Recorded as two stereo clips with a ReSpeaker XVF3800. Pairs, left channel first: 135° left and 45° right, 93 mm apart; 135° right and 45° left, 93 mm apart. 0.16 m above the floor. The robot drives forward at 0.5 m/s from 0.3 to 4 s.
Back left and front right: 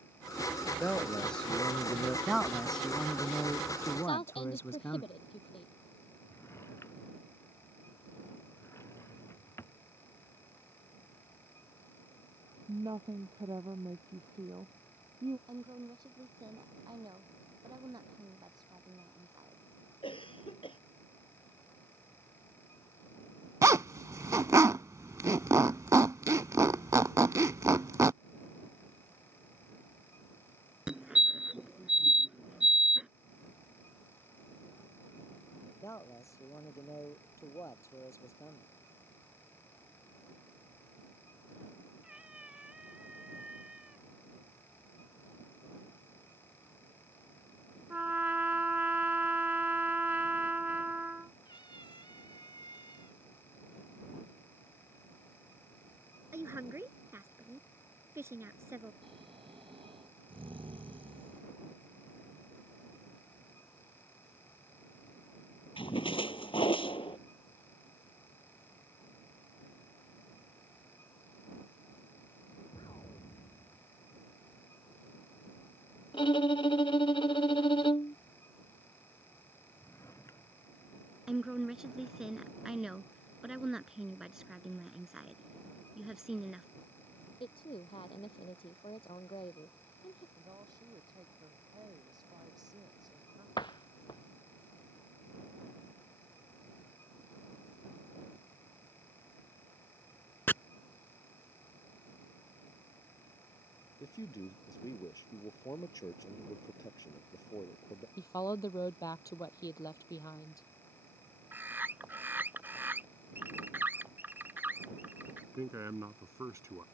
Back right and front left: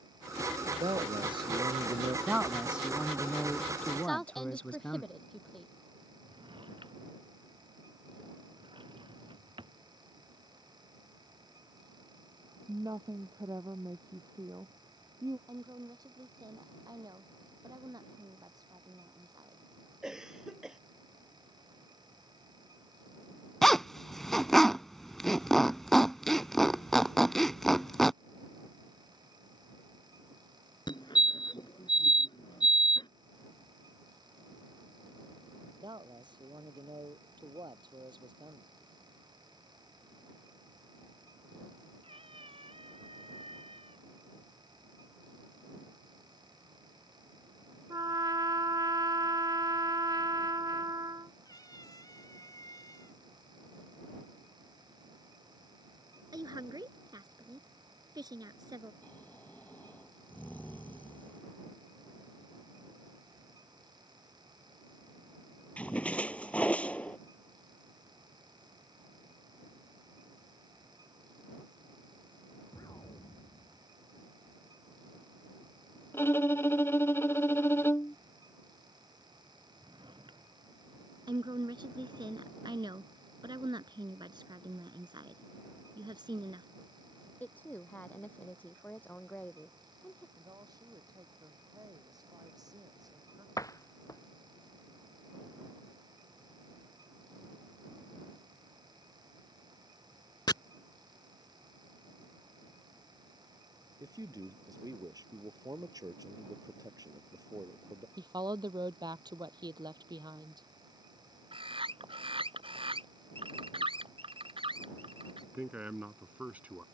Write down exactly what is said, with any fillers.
Doubtless, you wanted to know, Doubtless, you wanted to know to what Taurus was coming. Nothing could ever make you feel. You I'm grown wretchedly thin, I know, but I will not tell you by describing my anxiety. Doubtless, you wanted to know to what Taurus was coming. Are you hungry? Asked Bunny, fishing out several. I'm grown wretchedly thin, I know, but I will not pain you by describing my anxiety. You have seen enough. It too had an affinity for its own gravy. And all she would take for pay was five cents and crackers. If you do as we wish, we will form a church under the protection of the fort at Quebec. He followed the road back to what he had left behind. I think I am not the first to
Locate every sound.
0.8 s a man speaking: 50° left; by 2.2 s 65° left
2.3 s a man speaking: 35° left; by 5.0 s 160° left
4.0 s a woman speaking: 140° left
6.2 s a drawer: 75° left
12.7 s a woman speaking: straight ahead
15.5 s a woman speaking: straight ahead
20.0 s a cough: 130° left
23.6 s a zipper: 50° right
30.9 s a fire alarm: 125° right
35.8 s a man speaking: 80° left
42.0 s a cat meowing: 35° left
47.9 s a trumpet: 25° left
51.5 s a cat meowing: 175° left
56.3 s a woman speaking: 15° left
59.0 s snoring: 60° right
65.8 s a splash: 150° left
72.7 s an explosion: 175° left
76.1 s a violin: 160° left
79.8 s a drawer: 80° left
81.3 s a woman speaking: 40° left
87.4 s a woman speaking: 155° left
90.4 s a woman speaking: straight ahead
93.6 s a door slam: 170° left
100.5 s chopping: 160° right
104.0 s a man speaking: 90° left
108.2 s a woman speaking: 85° left
111.5 s a bird: 25° left
115.5 s a man speaking: 15° right